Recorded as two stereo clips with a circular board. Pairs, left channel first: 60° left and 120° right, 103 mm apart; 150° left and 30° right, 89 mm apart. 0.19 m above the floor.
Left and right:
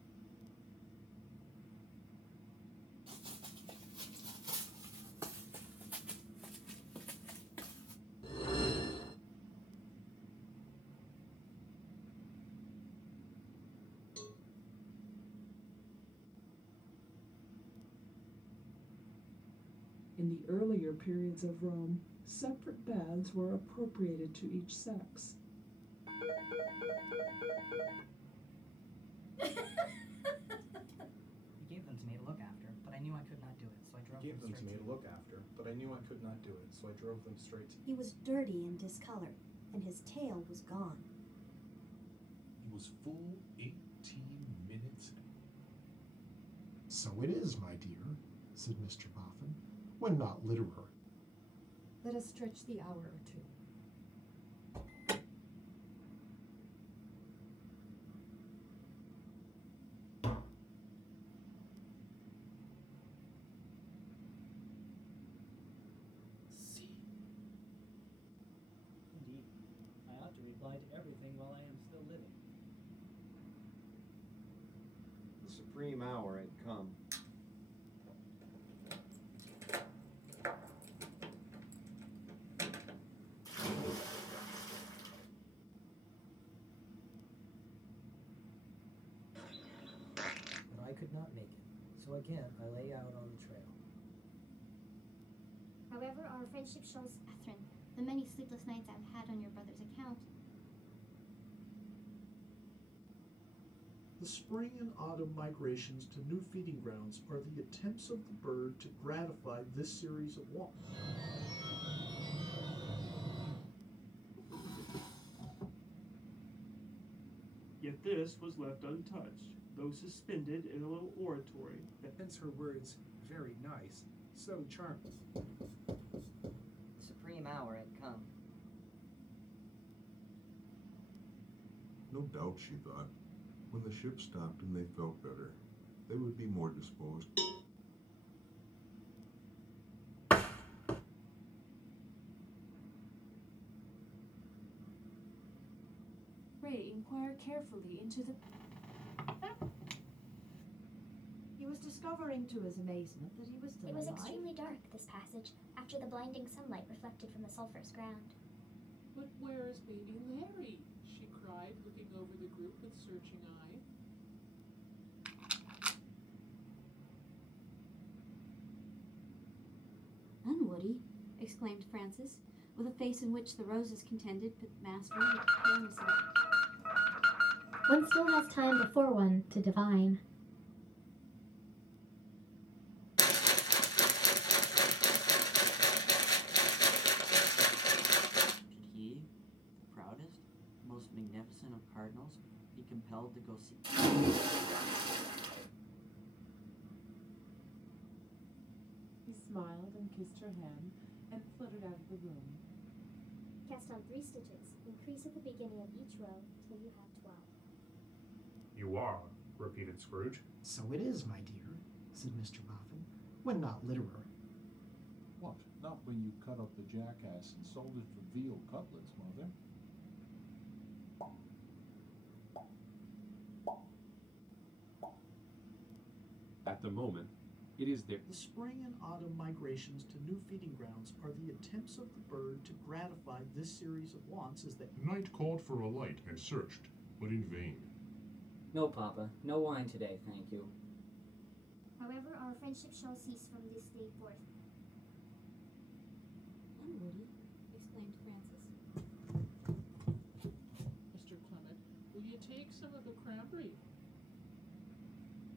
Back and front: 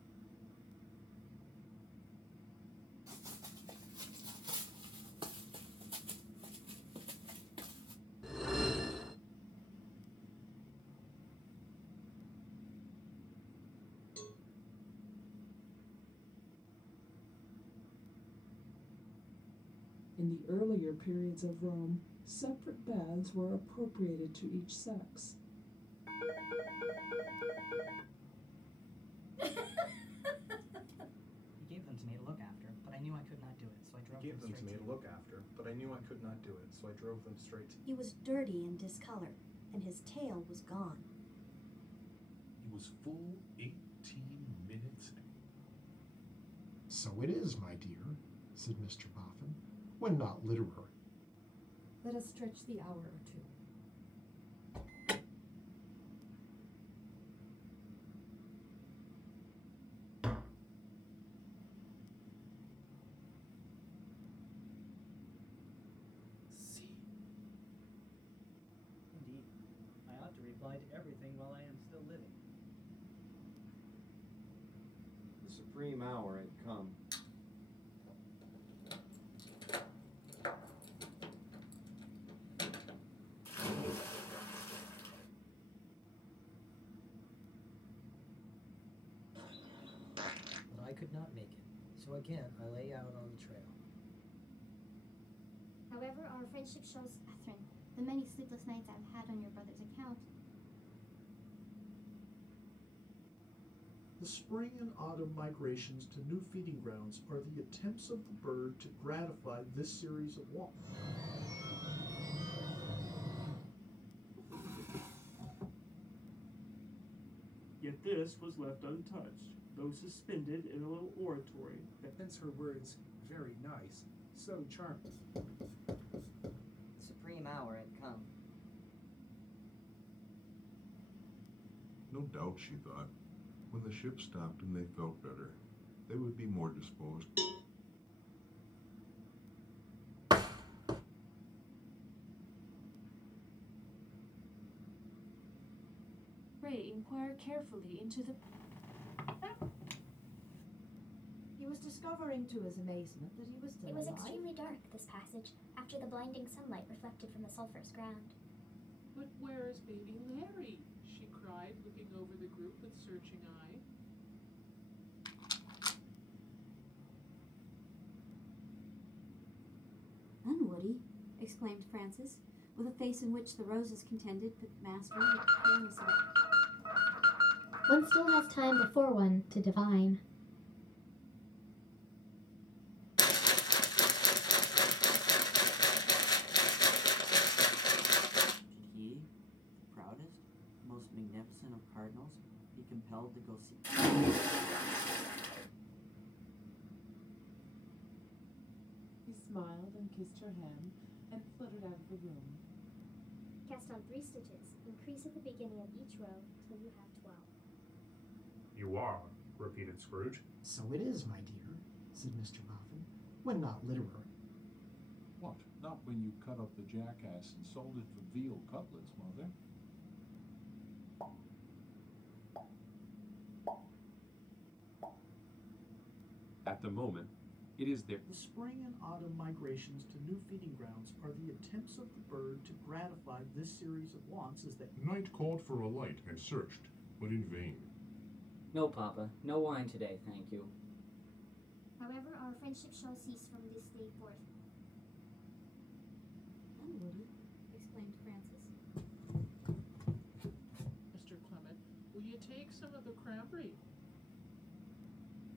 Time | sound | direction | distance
3.1 | running footsteps | 90° right | 2.0 m
8.2 | a whoosh | 60° left | 1.0 m
14.2 | a cowbell | 115° left | 0.8 m
20.2 | a woman speaking | 135° left | 1.4 m
26.1 | a phone ringing | 150° right | 2 m
29.4 | a giggle | 10° left | 1.8 m
31.6 | a man speaking | 90° right | 1.3 m
34.1 | a man speaking | 105° right | 2.5 m
37.9 | a woman speaking | 130° right | 1.2 m
42.6 | a man speaking | 140° right | 2.5 m
46.9 | a man speaking | 140° right | 1.1 m
52.0 | a woman speaking | 45° right | 1.3 m
54.7 | an alarm | 95° right | 2 m
60.2 | tapping | 50° left | 0.5 m
66.5 | whispering | 85° right | 2 m
69.1 | a man speaking | 105° right | 2.5 m
75.4 | a man speaking | 35° right | 1.5 m
77.1 | a squeak | straight behind | 0.7 m
83.5 | a splash | 100° left | 2 m
89.3 | a bird | 30° right | 1.1 m
90.7 | a man speaking | 120° right | 1.4 m
95.9 | a woman speaking | straight behind | 2 m
97.3 | a woman speaking | 20° right | 1.4 m
104.2 | a man speaking | 100° left | 2 m
110.8 | a phone ringing | 80° right | 1.7 m
114.4 | a drawer | 25° left | 0.6 m
117.8 | a man speaking | 130° left | 1.6 m
122.2 | a man speaking | 155° left | 1.5 m
125.0 | writing | 125° right | 2.5 m
127.0 | a man speaking | 170° left | 1.3 m
132.1 | a man speaking | 100° right | 1.4 m
137.4 | a cowbell | 10° left | 0.7 m
140.3 | a door slam | 10° right | 1.4 m
146.6 | a woman speaking | 40° left | 1.2 m
148.4 | a squeak | 125° left | 1.1 m
151.6 | a woman speaking | 170° left | 2 m
153.9 | a woman speaking | straight behind | 1.3 m
159.2 | a woman speaking | 100° right | 2 m
165.2 | a rattle | 165° left | 0.6 m
170.4 | a woman speaking | 45° right | 1.4 m
175.1 | an alarm | 25° right | 1.1 m
177.9 | a woman speaking | 175° left | 2 m
183.2 | a rattle | 110° left | 0.7 m
188.7 | a man speaking | 45° right | 1.1 m
193.8 | a splash | 145° right | 2.5 m
199.3 | a woman speaking | 175° right | 1.9 m
203.7 | a woman speaking | 130° right | 2 m
208.8 | a man speaking | 65° right | 1.9 m
210.6 | a man speaking | 30° right | 2 m
215.4 | a man speaking | 130° right | 1.9 m
221.2 | a pop | 75° left | 0.6 m
226.7 | a man speaking | 120° right | 1.5 m
228.3 | a man speaking | 35° right | 1.2 m
235.0 | a man speaking | 170° left | 1.2 m
238.7 | a man speaking | 105° right | 1.8 m
242.0 | a woman speaking | 170° right | 1.6 m
246.8 | a woman speaking | 100° right | 2.5 m
249.0 | running footsteps | 120° left | 0.7 m
251.1 | a woman speaking | 125° right | 1.7 m